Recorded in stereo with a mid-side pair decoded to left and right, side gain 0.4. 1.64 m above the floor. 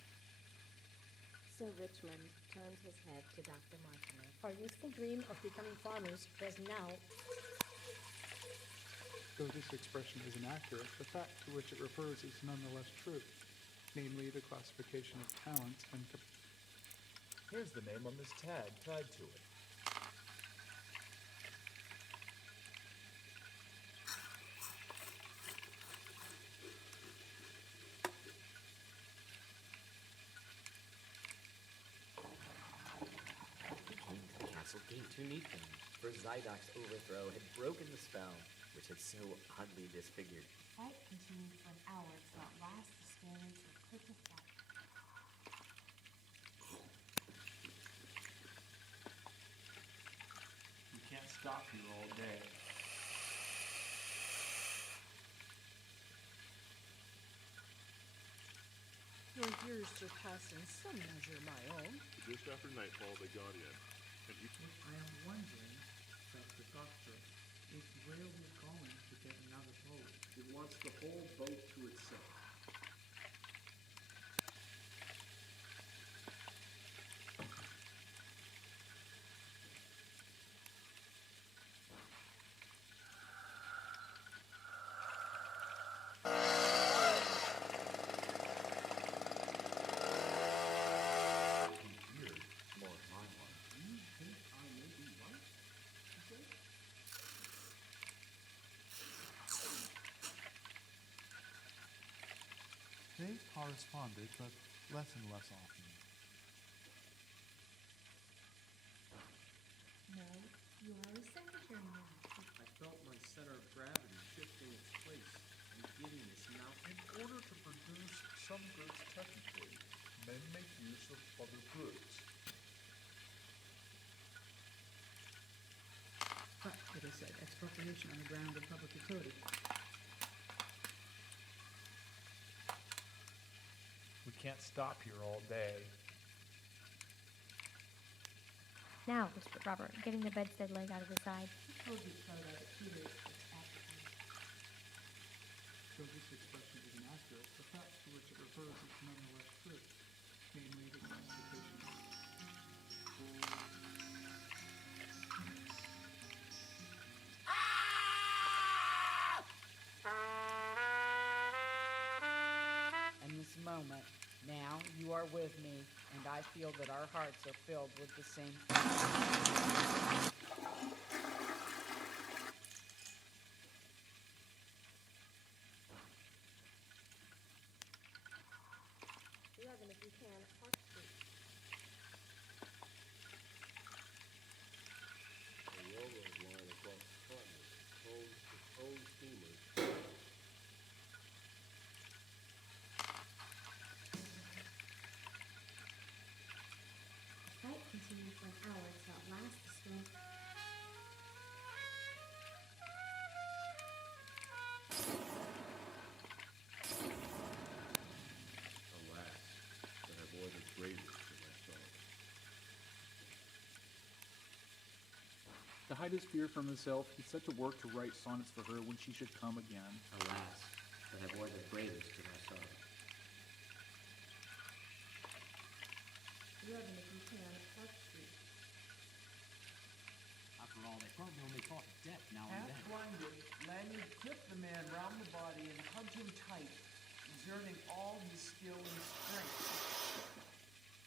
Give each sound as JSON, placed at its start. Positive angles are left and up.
{"t": 1.5, "sound": "a woman speaking", "azimuth_deg": 25, "distance_m": 0.7}
{"t": 4.4, "sound": "a woman speaking", "azimuth_deg": 40, "distance_m": 1.0}
{"t": 7.1, "sound": "dripping", "azimuth_deg": 20, "distance_m": 0.9}
{"t": 9.4, "sound": "a man speaking", "azimuth_deg": 55, "distance_m": 0.9}
{"t": 15.2, "sound": "a crack", "azimuth_deg": 30, "distance_m": 0.9}
{"t": 17.5, "sound": "a man speaking", "azimuth_deg": 30, "distance_m": 0.9}
{"t": 24.1, "sound": "chewing", "azimuth_deg": 65, "distance_m": 1.8}
{"t": 28.0, "sound": "boiling", "azimuth_deg": -15, "distance_m": 0.6}
{"t": 32.2, "sound": "breathing", "azimuth_deg": -50, "distance_m": 1.5}
{"t": 33.9, "sound": "a man speaking", "azimuth_deg": -55, "distance_m": 1.2}
{"t": 40.6, "sound": "a woman speaking", "azimuth_deg": -65, "distance_m": 2.0}
{"t": 46.4, "sound": "chewing", "azimuth_deg": -65, "distance_m": 2.5}
{"t": 50.9, "sound": "a man speaking", "azimuth_deg": -70, "distance_m": 2.5}
{"t": 52.5, "sound": "a hiss", "azimuth_deg": -15, "distance_m": 0.9}
{"t": 59.4, "sound": "a woman speaking", "azimuth_deg": -5, "distance_m": 0.8}
{"t": 62.2, "sound": "a man speaking", "azimuth_deg": 30, "distance_m": 0.7}
{"t": 64.6, "sound": "a man speaking", "azimuth_deg": -65, "distance_m": 2.5}
{"t": 70.4, "sound": "a man speaking", "azimuth_deg": -70, "distance_m": 3.0}
{"t": 74.5, "sound": "typing on a keyboard", "azimuth_deg": 45, "distance_m": 1.2}
{"t": 77.4, "sound": "a cupboard door", "azimuth_deg": 40, "distance_m": 0.6}
{"t": 83.0, "sound": "breathing", "azimuth_deg": -70, "distance_m": 2.0}
{"t": 86.2, "sound": "a drill", "azimuth_deg": 50, "distance_m": 1.2}
{"t": 91.8, "sound": "a man speaking", "azimuth_deg": -70, "distance_m": 1.7}
{"t": 93.7, "sound": "a man speaking", "azimuth_deg": -70, "distance_m": 2.5}
{"t": 97.1, "sound": "tape being pulled", "azimuth_deg": -65, "distance_m": 2.5}
{"t": 103.2, "sound": "a man speaking", "azimuth_deg": 0, "distance_m": 1.0}
{"t": 110.1, "sound": "a woman speaking", "azimuth_deg": -70, "distance_m": 3.0}
{"t": 112.6, "sound": "a man speaking", "azimuth_deg": -65, "distance_m": 2.5}
{"t": 116.8, "sound": "a man speaking", "azimuth_deg": 65, "distance_m": 1.4}
{"t": 122.5, "sound": "chopping", "azimuth_deg": 65, "distance_m": 1.9}
{"t": 126.6, "sound": "a man speaking", "azimuth_deg": -55, "distance_m": 2.0}
{"t": 129.4, "sound": "crushing", "azimuth_deg": -65, "distance_m": 0.7}
{"t": 134.2, "sound": "a man speaking", "azimuth_deg": 35, "distance_m": 0.9}
{"t": 139.1, "sound": "a woman speaking", "azimuth_deg": 45, "distance_m": 0.5}
{"t": 141.7, "sound": "a woman speaking", "azimuth_deg": -65, "distance_m": 2.5}
{"t": 146.0, "sound": "a man speaking", "azimuth_deg": -65, "distance_m": 2.0}
{"t": 151.0, "sound": "a guitar", "azimuth_deg": -70, "distance_m": 2.5}
{"t": 157.5, "sound": "a scream", "azimuth_deg": 35, "distance_m": 0.7}
{"t": 160.0, "sound": "a trumpet", "azimuth_deg": -20, "distance_m": 0.8}
{"t": 163.2, "sound": "a woman speaking", "azimuth_deg": 5, "distance_m": 0.8}
{"t": 168.7, "sound": "frying", "azimuth_deg": -35, "distance_m": 0.5}
{"t": 170.4, "sound": "a toilet flushing", "azimuth_deg": 55, "distance_m": 1.0}
{"t": 172.6, "sound": "a clink", "azimuth_deg": -70, "distance_m": 3.0}
{"t": 179.6, "sound": "a woman speaking", "azimuth_deg": 50, "distance_m": 1.0}
{"t": 185.7, "sound": "a man speaking", "azimuth_deg": -55, "distance_m": 1.2}
{"t": 189.8, "sound": "a door slam", "azimuth_deg": -70, "distance_m": 3.5}
{"t": 194.1, "sound": "a snare drum", "azimuth_deg": -65, "distance_m": 1.6}
{"t": 197.5, "sound": "a woman speaking", "azimuth_deg": -70, "distance_m": 3.0}
{"t": 200.1, "sound": "a trumpet", "azimuth_deg": -65, "distance_m": 2.0}
{"t": 204.9, "sound": "an explosion", "azimuth_deg": -40, "distance_m": 0.7}
{"t": 208.9, "sound": "a man speaking", "azimuth_deg": -65, "distance_m": 2.5}
{"t": 215.9, "sound": "a man speaking", "azimuth_deg": 35, "distance_m": 0.6}
{"t": 220.1, "sound": "a man speaking", "azimuth_deg": -70, "distance_m": 3.0}
{"t": 226.6, "sound": "a woman speaking", "azimuth_deg": -70, "distance_m": 3.0}
{"t": 230.6, "sound": "a man speaking", "azimuth_deg": 50, "distance_m": 1.3}
{"t": 232.5, "sound": "a woman speaking", "azimuth_deg": -70, "distance_m": 2.5}
{"t": 238.8, "sound": "a whoosh", "azimuth_deg": -50, "distance_m": 0.8}